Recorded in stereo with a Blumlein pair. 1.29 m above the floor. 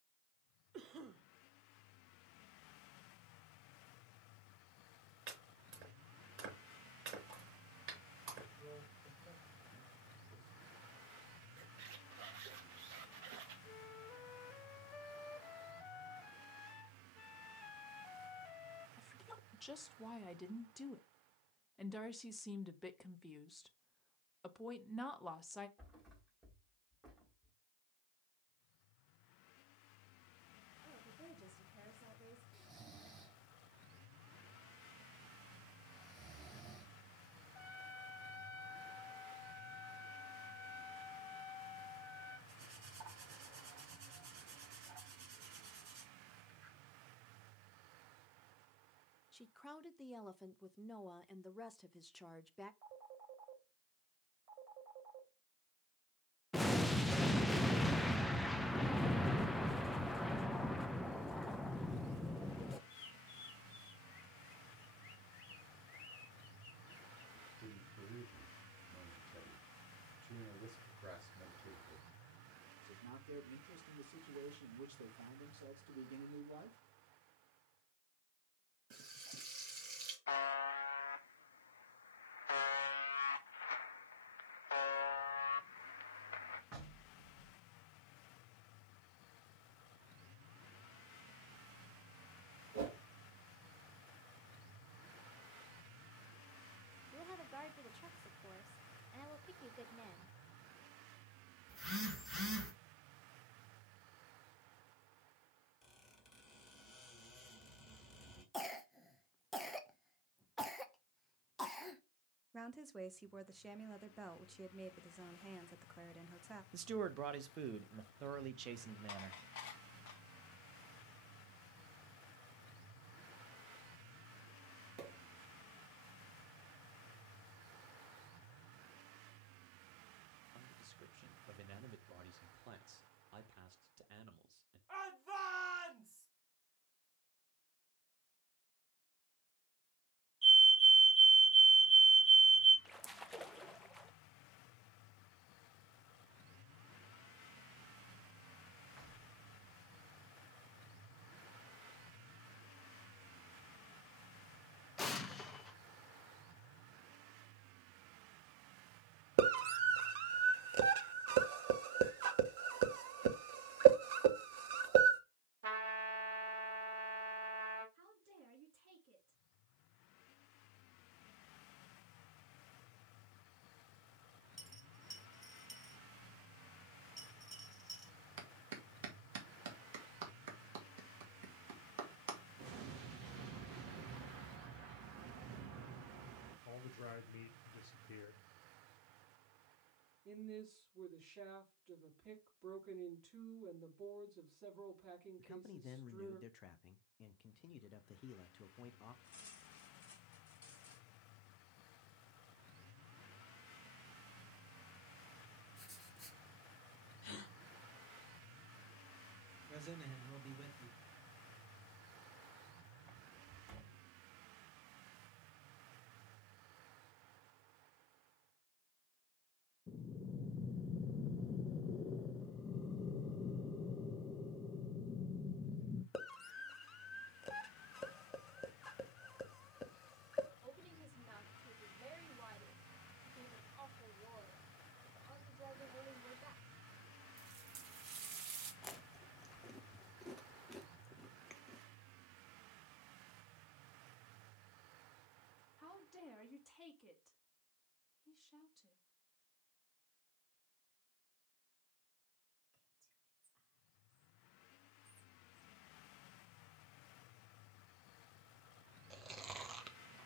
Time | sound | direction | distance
0.7 | a cough | 30° right | 1.0 m
5.3 | chopping | 40° right | 4 m
8.6 | a man speaking | 20° right | 3.5 m
11.6 | a squeak | 50° right | 0.9 m
13.7 | a flute | 30° left | 0.6 m
19.0 | a woman speaking | 10° left | 0.9 m
25.8 | a thud | 5° right | 3.5 m
30.8 | a woman speaking | 10° right | 3 m
32.5 | snoring | 20° right | 1.9 m
37.5 | a trumpet | 50° left | 1.4 m
42.5 | cutlery clinking | 50° right | 3.5 m
49.3 | a woman speaking | 5° left | 0.7 m
52.8 | a phone ringing | 40° right | 4 m
56.5 | an explosion | 5° left | 0.6 m
62.9 | a bird | 50° left | 1.6 m
67.3 | a man speaking | 45° right | 4 m
72.8 | a man speaking | 60° right | 1.4 m
78.9 | frying | 45° right | 4.5 m
80.3 | a buzzer | 70° left | 0.5 m
86.7 | knocking | 35° right | 3.5 m
92.7 | a whoosh | 60° right | 1.5 m
97.1 | a woman speaking | 5° right | 0.9 m
101.7 | a phone buzzing | straight ahead | 1.8 m
105.8 | a squeak | 20° left | 2 m
108.5 | a cough | 5° left | 0.9 m
112.5 | a woman speaking | 10° right | 0.8 m
116.7 | a man speaking | 35° right | 0.9 m
119.1 | dishes clattering | 50° left | 0.8 m
125.0 | a pop | 40° right | 2 m
130.5 | a man speaking | 50° right | 0.8 m
134.9 | a shout | 20° right | 3 m
140.4 | a fire alarm | 5° right | 2.5 m
142.8 | a splash | straight ahead | 0.6 m
149.0 | knocking | straight ahead | 3.5 m
155.0 | an explosion | 15° left | 0.9 m
159.4 | a scream | 55° right | 1.0 m
165.6 | a trumpet | 65° right | 1.9 m
167.9 | a woman speaking | 45° right | 4 m
174.6 | a dropped coin | straight ahead | 4 m
178.4 | a clap | 55° right | 1.4 m
182.6 | an explosion | 45° right | 1.9 m
186.7 | a man speaking | 55° left | 0.7 m
190.2 | a woman speaking | 30° right | 3.5 m
195.4 | a man speaking | 35° left | 0.6 m
199.2 | cutlery clinking | 55° left | 1.5 m
205.8 | writing | straight ahead | 2.5 m
207.2 | a gasp | 50° left | 1.4 m
209.7 | a man speaking | 20° right | 2 m
213.1 | footsteps | 35° right | 4 m
219.9 | breathing | 20° left | 0.6 m
226.1 | a scream | 15° left | 1.1 m
230.6 | a woman speaking | 20° right | 3 m
237.4 | a running tap | 45° right | 1.3 m
238.8 | chewing | 5° left | 0.8 m
245.8 | a woman speaking | 5° left | 2 m
252.7 | whispering | 20° right | 3.5 m
259.1 | chewing | 15° right | 1.0 m